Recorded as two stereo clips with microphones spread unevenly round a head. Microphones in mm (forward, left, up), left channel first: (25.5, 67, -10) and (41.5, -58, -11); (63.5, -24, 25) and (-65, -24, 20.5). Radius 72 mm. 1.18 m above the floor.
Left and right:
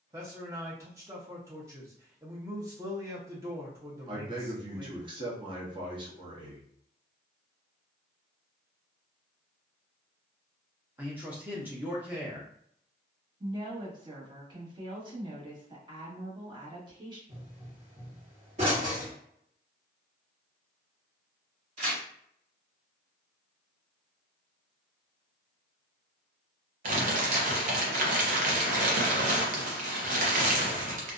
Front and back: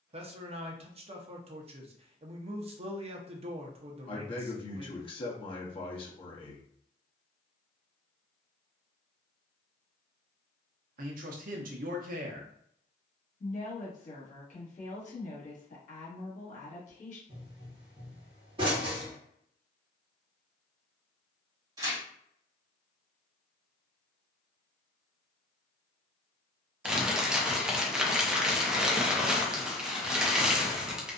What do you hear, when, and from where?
0.1 s a man speaking: 150° right, 0.6 m
4.1 s a man speaking: 40° right, 0.9 m
11.0 s a man speaking: 160° right, 0.6 m
13.4 s a woman speaking: 30° right, 1.2 m
17.3 s a pop: 130° right, 1.1 m
21.8 s tearing paper: 125° right, 1.7 m
26.9 s crumpling: 100° right, 0.7 m